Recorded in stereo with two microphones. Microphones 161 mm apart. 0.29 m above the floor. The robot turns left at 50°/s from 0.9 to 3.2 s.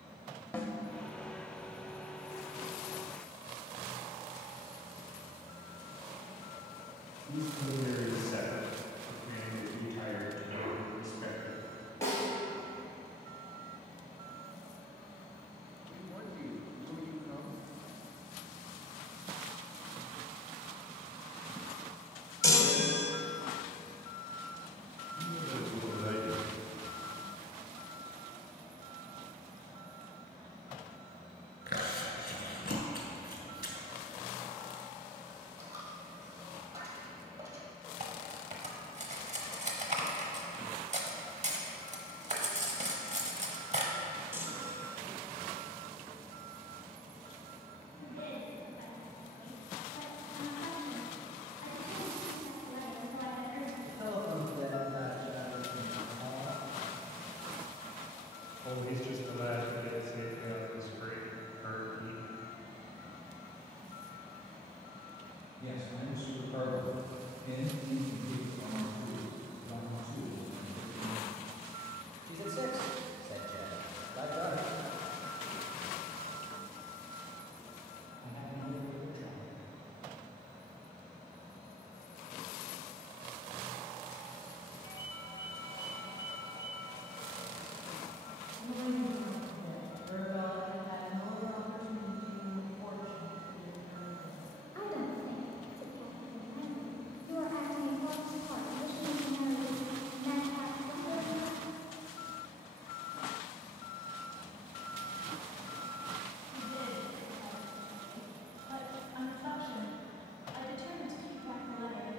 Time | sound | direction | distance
0.5 | a snare drum | 10° left (ahead or behind) | 0.9 m
7.3 | a man speaking | 20° left (ahead or behind) | 2 m
10.5 | a clunk | 45° right (ahead or behind) | 0.9 m
12.0 | a snare drum | 15° left (ahead or behind) | 2 m
15.9 | a man speaking | centre (ahead or behind) | 1.3 m
22.4 | a chime | 20° left (ahead or behind) | 0.5 m
25.2 | a man speaking | centre (ahead or behind) | 1.5 m
31.7 | chewing | 75° left (ahead or behind) | 1.0 m
35.6 | a dropped coin | 20° right (ahead or behind) | 1.6 m
38.0 | cutlery clinking | 45° right (ahead or behind) | 1.0 m
44.3 | a chime | 15° right (ahead or behind) | 0.5 m
48.0 | a woman speaking | 60° left (ahead or behind) | 2.5 m
53.8 | a man speaking | 25° right (ahead or behind) | 1.7 m
58.6 | a man speaking | 20° left (ahead or behind) | 1.4 m
65.6 | a man speaking | 25° left (ahead or behind) | 1.3 m
72.3 | a man speaking | 25° right (ahead or behind) | 1.2 m
78.2 | a man speaking | 35° left (ahead or behind) | 2 m
84.8 | a ringtone | 15° right (ahead or behind) | 1.6 m
88.6 | a woman speaking | 25° left (ahead or behind) | 1.8 m
94.8 | a woman speaking | 20° left (ahead or behind) | 1.0 m
100.9 | a child speaking | 45° left (ahead or behind) | 1.7 m
106.5 | a woman speaking | 25° right (ahead or behind) | 1.7 m